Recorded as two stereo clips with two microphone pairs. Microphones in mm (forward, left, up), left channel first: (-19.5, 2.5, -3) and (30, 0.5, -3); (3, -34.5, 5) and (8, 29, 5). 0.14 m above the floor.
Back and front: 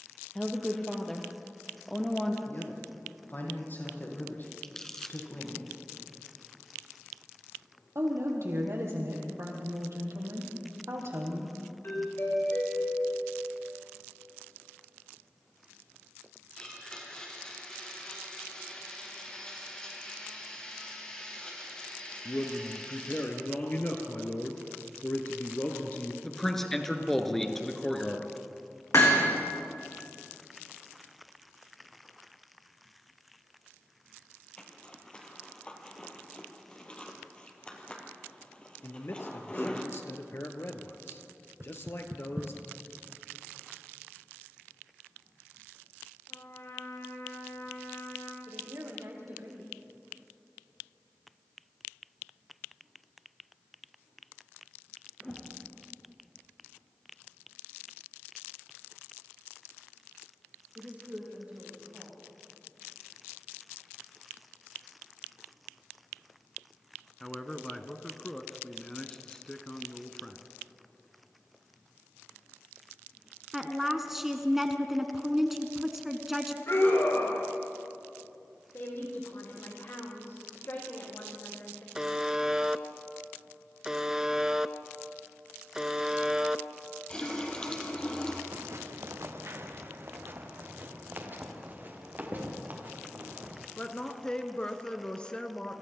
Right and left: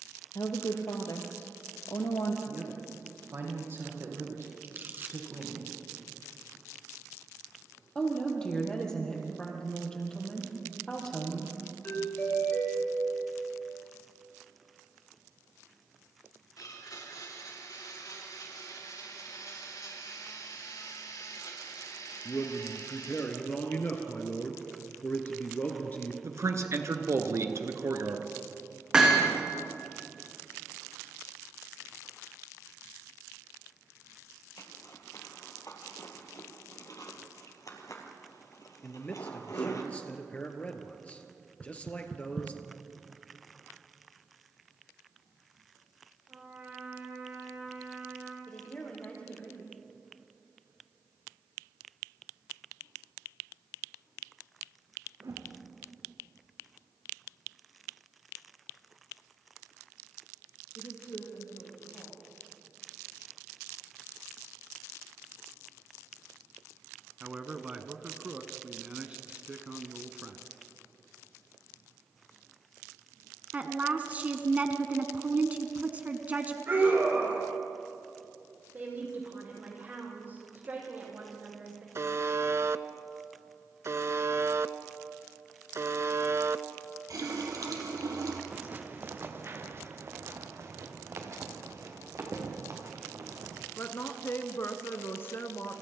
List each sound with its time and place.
0.3 s a woman speaking: 100° right, 2.5 m
2.5 s a man speaking: 130° left, 5 m
4.6 s crumpling: 105° left, 1.5 m
8.0 s a woman speaking: 15° right, 4.5 m
11.8 s a doorbell: 150° right, 7.5 m
16.6 s a blender: 110° right, 6 m
22.2 s a man speaking: 145° right, 1.9 m
26.2 s a man speaking: 95° left, 1.8 m
28.9 s hammering: 160° left, 4.5 m
34.6 s a zipper: 115° right, 2.5 m
38.8 s a man speaking: 160° right, 2.5 m
41.6 s knocking: 20° right, 1.4 m
46.3 s a trumpet: 150° left, 7.5 m
48.5 s a woman speaking: 25° right, 5.5 m
55.2 s a whoosh: 100° left, 5 m
60.8 s a woman speaking: 65° right, 7.5 m
67.2 s a man speaking: 120° left, 1.2 m
73.5 s a woman speaking: 70° left, 1.1 m
76.7 s a scream: 145° left, 7.5 m
78.7 s a woman speaking: 145° left, 6 m
82.0 s a buzzer: 70° left, 0.7 m
87.1 s a running tap: 105° left, 3 m
88.5 s footsteps: 25° left, 1.8 m; by 93.7 s 50° left, 5 m
93.8 s a woman speaking: 125° right, 1.5 m